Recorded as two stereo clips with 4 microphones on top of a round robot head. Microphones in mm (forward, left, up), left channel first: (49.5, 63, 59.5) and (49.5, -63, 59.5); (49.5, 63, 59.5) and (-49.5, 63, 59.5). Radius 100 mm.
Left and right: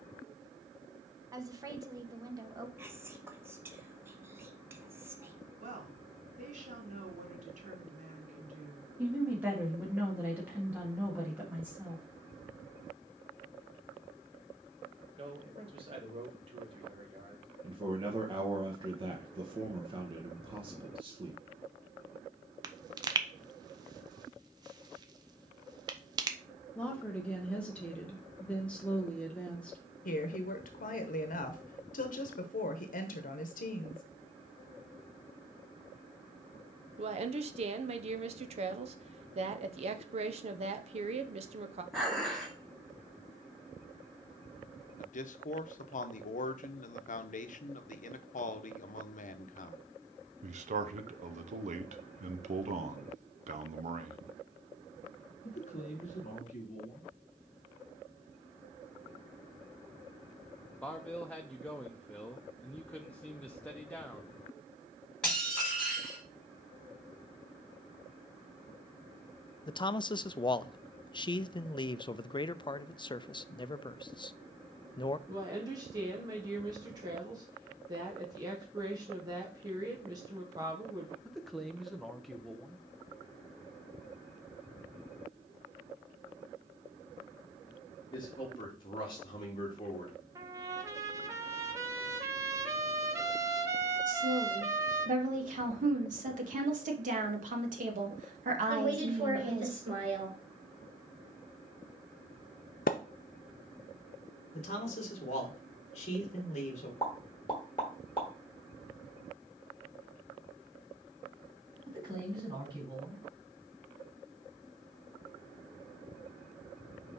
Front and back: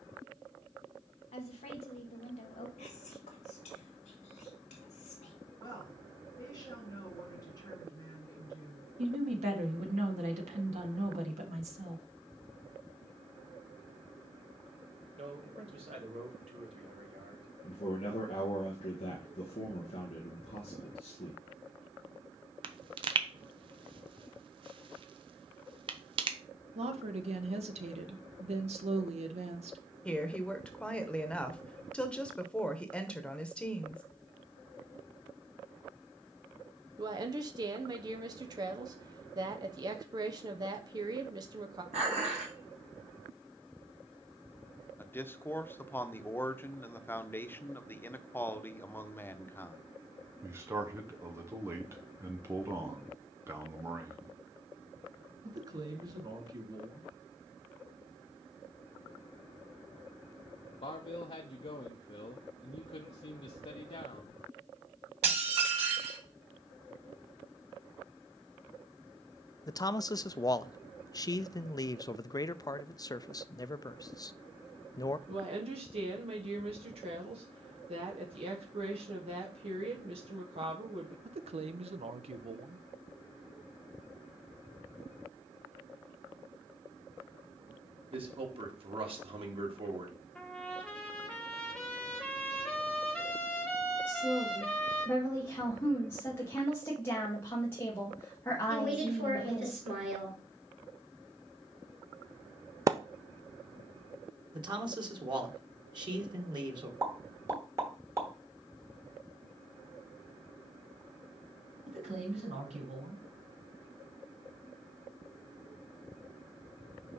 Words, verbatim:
I was afraid to leave the window open. The sequence two in latent sleep. Well, they shall know what a determined man can do. You knew me better. You would know that I depend on nobody but myself. Go and run beside the road for two or three hundred yards. And for another hour after that, the former found it impossible to sleep. Lawford again hesitated, then slowly advanced. Here he worked quietly enough, till just before he entered on his teens. Do I understand, my dear Mister Traddles, that at the expiration of that period, Mister McCullough... A discourse upon the origin and the foundation of the inequality among mankind. We started a little late and pulled on, down the moraine. Are the claims in all you wore? Barville had you going, Phil, and you couldn't seem to steady down. The Thomasus is wallet, sheathed in leaves over the greater part of its surface, never bursts. Nor... Do I understand, my dear Mister Traddles, that at the expiration of that period, Mister Micawber would... Are the claims an arguable one? Miss Helper thrust the hummingbird forward. Slowly, Beverly Calhoun set the candlestick down upon the table, her eyes... I waited for it with a smile. The Thomasus is wallet, sheathed in leaves over... Are the claims an arguable one?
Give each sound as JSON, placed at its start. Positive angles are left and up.
{"t": 1.3, "sound": "a woman speaking", "azimuth_deg": -25, "distance_m": 1.2}
{"t": 2.8, "sound": "whispering", "azimuth_deg": -20, "distance_m": 1.3}
{"t": 5.6, "sound": "a woman speaking", "azimuth_deg": -70, "distance_m": 3.0}
{"t": 9.0, "sound": "a woman speaking", "azimuth_deg": -170, "distance_m": 1.6}
{"t": 15.2, "sound": "a man speaking", "azimuth_deg": -145, "distance_m": 1.6}
{"t": 17.6, "sound": "a man speaking", "azimuth_deg": -40, "distance_m": 1.3}
{"t": 22.6, "sound": "a pop", "azimuth_deg": -150, "distance_m": 0.6}
{"t": 26.8, "sound": "a woman speaking", "azimuth_deg": 170, "distance_m": 1.2}
{"t": 30.1, "sound": "a woman speaking", "azimuth_deg": 80, "distance_m": 0.9}
{"t": 37.0, "sound": "a woman speaking", "azimuth_deg": -130, "distance_m": 0.7}
{"t": 41.9, "sound": "dishes clattering", "azimuth_deg": 180, "distance_m": 2.5}
{"t": 45.0, "sound": "a man speaking", "azimuth_deg": 70, "distance_m": 0.8}
{"t": 50.4, "sound": "a man speaking", "azimuth_deg": -115, "distance_m": 0.9}
{"t": 55.4, "sound": "a man speaking", "azimuth_deg": 135, "distance_m": 2.5}
{"t": 60.8, "sound": "a man speaking", "azimuth_deg": 10, "distance_m": 0.8}
{"t": 65.2, "sound": "dishes clattering", "azimuth_deg": 175, "distance_m": 3.0}
{"t": 69.7, "sound": "a man speaking", "azimuth_deg": 45, "distance_m": 0.5}
{"t": 75.3, "sound": "a woman speaking", "azimuth_deg": -155, "distance_m": 1.1}
{"t": 81.2, "sound": "a man speaking", "azimuth_deg": 180, "distance_m": 0.7}
{"t": 88.1, "sound": "a man speaking", "azimuth_deg": 150, "distance_m": 2.0}
{"t": 90.3, "sound": "a trumpet", "azimuth_deg": -75, "distance_m": 0.5}
{"t": 94.1, "sound": "a woman speaking", "azimuth_deg": -75, "distance_m": 2.0}
{"t": 98.7, "sound": "a woman speaking", "azimuth_deg": -155, "distance_m": 4.0}
{"t": 102.9, "sound": "a splash", "azimuth_deg": 120, "distance_m": 0.5}
{"t": 104.5, "sound": "a man speaking", "azimuth_deg": 135, "distance_m": 1.5}
{"t": 107.0, "sound": "a pop", "azimuth_deg": 140, "distance_m": 1.2}
{"t": 111.8, "sound": "a man speaking", "azimuth_deg": -155, "distance_m": 4.5}